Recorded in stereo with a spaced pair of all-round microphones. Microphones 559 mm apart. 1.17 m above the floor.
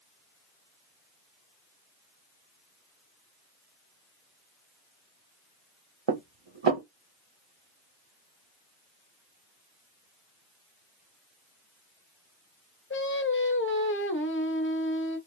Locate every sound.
6.1 s dishes clattering: 50° right (ahead or behind), 0.7 m
12.9 s singing: 20° left (ahead or behind), 0.6 m